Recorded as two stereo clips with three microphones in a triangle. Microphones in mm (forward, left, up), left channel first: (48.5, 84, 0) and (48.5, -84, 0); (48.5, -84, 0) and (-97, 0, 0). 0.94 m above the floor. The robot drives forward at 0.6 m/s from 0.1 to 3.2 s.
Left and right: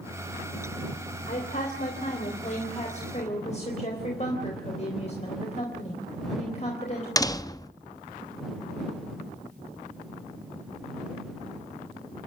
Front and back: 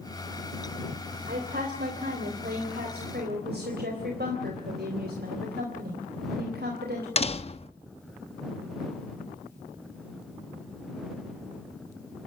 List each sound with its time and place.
1.3 s a woman speaking: 120° left, 3 m; by 7.1 s 140° left, 3.5 m
7.2 s a door slam: 20° left, 0.8 m